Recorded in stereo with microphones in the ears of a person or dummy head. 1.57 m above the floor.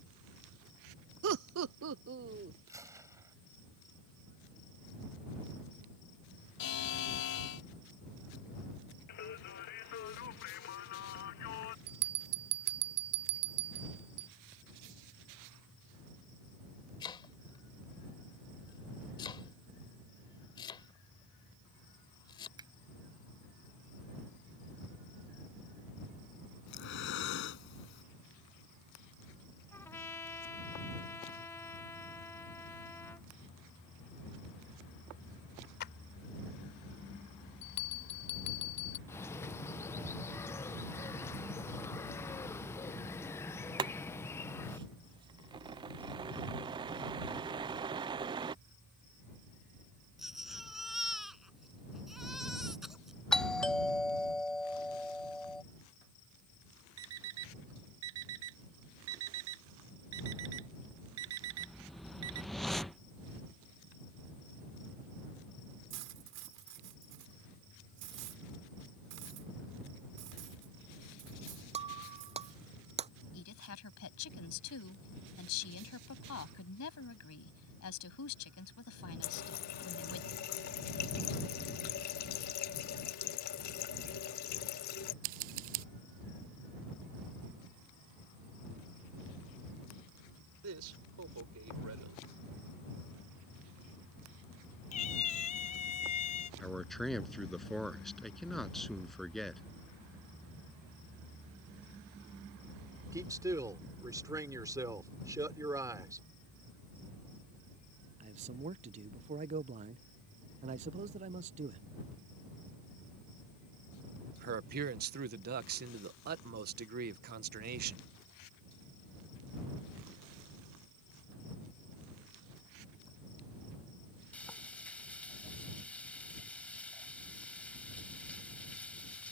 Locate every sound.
1.2 s laughter: 65° right (ahead or behind); by 2.6 s 40° right (ahead or behind)
2.7 s a gunshot: 15° right (ahead or behind)
6.6 s a buzzer: 65° left (ahead or behind)
9.1 s singing: 55° left (ahead or behind)
11.9 s a bell: 45° right (ahead or behind)
17.0 s chopping: 25° left (ahead or behind)
22.6 s a finger snap: 20° right (ahead or behind)
26.7 s breathing: 65° left (ahead or behind)
29.7 s a trumpet: 15° left (ahead or behind)
35.8 s a clap: 55° left (ahead or behind)
37.6 s a bell: 20° left (ahead or behind)
39.1 s a bird: 10° left (ahead or behind)
43.8 s boiling: 25° right (ahead or behind)
50.2 s a baby crying: centre (ahead or behind)
53.3 s a doorbell: 5° left (ahead or behind)
57.0 s an alarm clock: 65° right (ahead or behind)
61.4 s a whoosh: centre (ahead or behind)
65.9 s cutlery clinking: 65° right (ahead or behind)
71.7 s breaking glass: 35° right (ahead or behind)
73.3 s a woman speaking: 80° left
79.2 s a running tap: 50° left (ahead or behind)
85.2 s scissors: 35° right (ahead or behind)
90.6 s a man speaking: 80° right
94.9 s a cat meowing: 35° left (ahead or behind)
96.6 s a man speaking: centre (ahead or behind)
103.1 s a man speaking: 15° right (ahead or behind)
108.2 s a man speaking: 35° right (ahead or behind)
114.4 s a man speaking: 50° right (ahead or behind)
124.3 s frying: 5° left (ahead or behind)